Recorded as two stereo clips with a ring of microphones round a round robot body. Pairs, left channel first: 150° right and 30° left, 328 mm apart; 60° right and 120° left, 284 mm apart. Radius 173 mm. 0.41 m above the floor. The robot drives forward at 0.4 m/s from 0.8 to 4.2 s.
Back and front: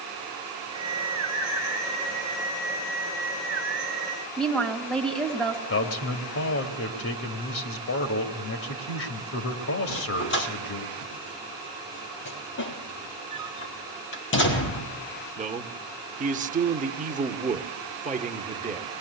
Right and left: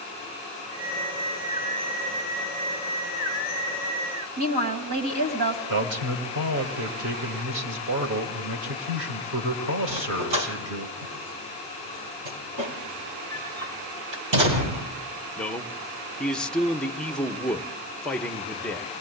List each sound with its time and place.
4.4 s a woman speaking: 120° left, 2.5 m
5.7 s a man speaking: 165° left, 1.8 m
9.9 s a dog barking: 155° left, 3 m
15.4 s a man speaking: 25° left, 0.9 m